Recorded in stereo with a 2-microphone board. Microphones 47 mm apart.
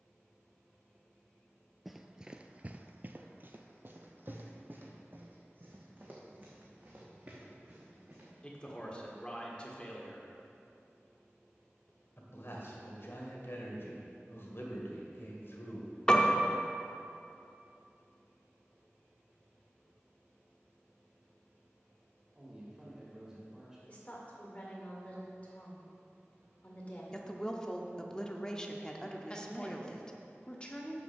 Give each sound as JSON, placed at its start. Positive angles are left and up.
{"t": 1.9, "sound": "running footsteps", "side_deg": 0, "distance_m": 0.6}
{"t": 8.4, "sound": "a man speaking", "side_deg": 20, "distance_m": 1.2}
{"t": 12.2, "sound": "a man speaking", "side_deg": 55, "distance_m": 1.7}
{"t": 16.1, "sound": "a piano", "side_deg": 15, "distance_m": 0.8}
{"t": 22.4, "sound": "a man speaking", "side_deg": -10, "distance_m": 1.9}
{"t": 23.9, "sound": "a woman speaking", "side_deg": 30, "distance_m": 1.9}
{"t": 27.1, "sound": "a woman speaking", "side_deg": 15, "distance_m": 0.7}
{"t": 29.3, "sound": "a woman speaking", "side_deg": 20, "distance_m": 1.0}